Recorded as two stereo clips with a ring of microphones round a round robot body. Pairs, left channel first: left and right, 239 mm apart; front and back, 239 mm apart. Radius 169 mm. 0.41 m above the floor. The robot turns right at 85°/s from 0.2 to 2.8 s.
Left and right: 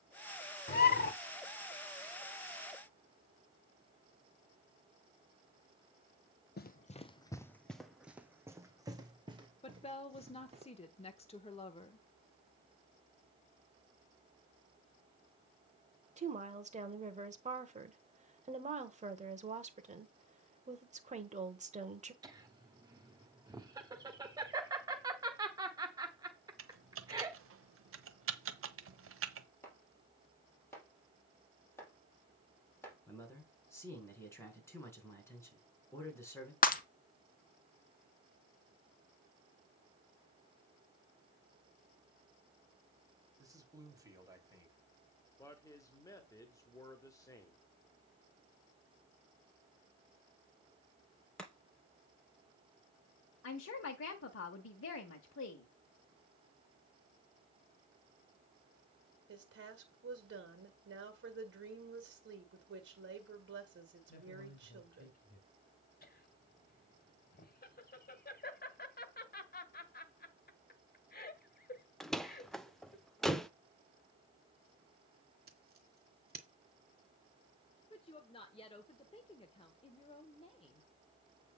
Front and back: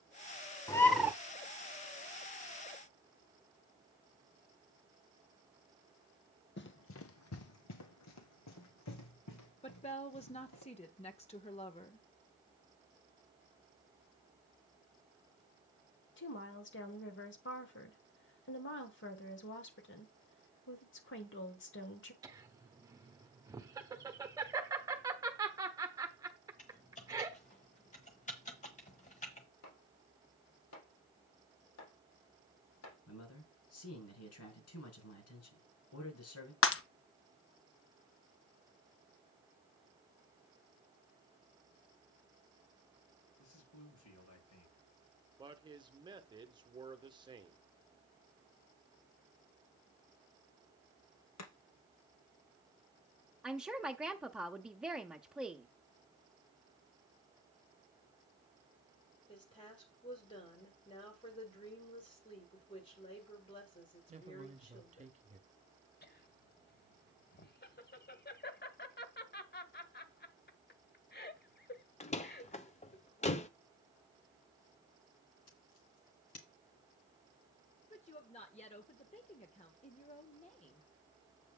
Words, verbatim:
But Belle was not seated next to her lover. Two miles down the river is Barford, and a mile further is Wasperton, with its quaint old stone church. My mother, seeing that he attracted too much of my attention, ordered the servant... This is Bloomfield, I think. But his methods were the same. I'm sure my grandpapa would be very much pleased. His task was done. Now for the dreamless sleep with which labor blesses its Never weary children. But you have not yet opened a banking account in your own name.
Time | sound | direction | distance
0.7 | a bird | 65° left | 1.2 m
6.6 | running footsteps | 40° left | 0.8 m
9.6 | a woman speaking | 45° left | 1.2 m
16.2 | a woman speaking | 35° right | 1.4 m
22.2 | laughter | 130° right | 1.1 m
26.6 | typing on a keyboard | 65° right | 1.1 m
29.6 | chopping | 10° left | 4 m
33.1 | a man speaking | 10° left | 4.5 m
36.6 | breaking glass | 35° left | 1.2 m
43.4 | a man speaking | 15° right | 3 m
45.4 | a man speaking | 145° left | 1.0 m
51.4 | chopping | 5° left | 2.5 m
53.4 | a woman speaking | 95° left | 1.2 m
59.3 | a woman speaking | 65° right | 2 m
64.1 | a man speaking | 130° left | 1.5 m
66.0 | laughter | 45° left | 2 m
72.0 | a door slam | 5° left | 0.8 m
75.5 | scissors | 40° right | 1.9 m
77.9 | a woman speaking | 40° left | 1.2 m